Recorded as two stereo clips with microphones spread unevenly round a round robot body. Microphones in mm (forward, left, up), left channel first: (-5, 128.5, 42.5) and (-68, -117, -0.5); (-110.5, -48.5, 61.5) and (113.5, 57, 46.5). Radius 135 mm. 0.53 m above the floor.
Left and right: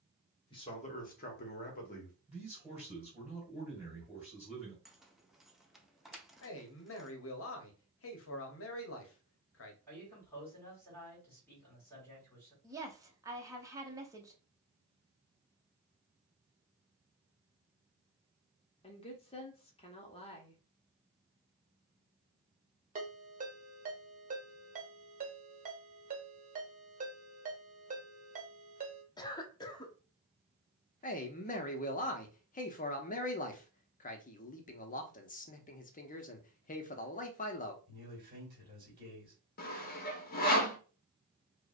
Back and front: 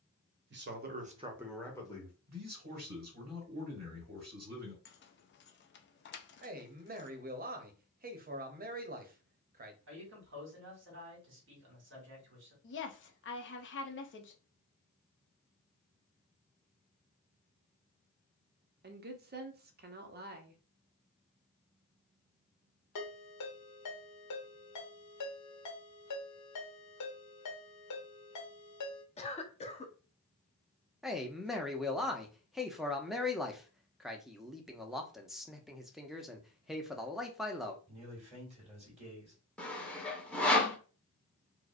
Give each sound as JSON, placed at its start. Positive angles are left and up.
{"t": 0.5, "sound": "a man speaking", "azimuth_deg": 0, "distance_m": 1.3}
{"t": 2.3, "sound": "a man speaking", "azimuth_deg": -25, "distance_m": 2.5}
{"t": 4.8, "sound": "keys jangling", "azimuth_deg": 175, "distance_m": 0.6}
{"t": 6.4, "sound": "a man speaking", "azimuth_deg": 55, "distance_m": 0.9}
{"t": 9.9, "sound": "a man speaking", "azimuth_deg": -10, "distance_m": 2.0}
{"t": 12.6, "sound": "a woman speaking", "azimuth_deg": -165, "distance_m": 0.9}
{"t": 18.8, "sound": "a woman speaking", "azimuth_deg": 5, "distance_m": 0.9}
{"t": 22.9, "sound": "a ringtone", "azimuth_deg": -160, "distance_m": 1.1}
{"t": 29.2, "sound": "a cough", "azimuth_deg": 155, "distance_m": 0.8}
{"t": 31.0, "sound": "a man speaking", "azimuth_deg": 105, "distance_m": 0.7}
{"t": 37.9, "sound": "a man speaking", "azimuth_deg": -35, "distance_m": 2.5}
{"t": 39.6, "sound": "sawing", "azimuth_deg": 120, "distance_m": 0.9}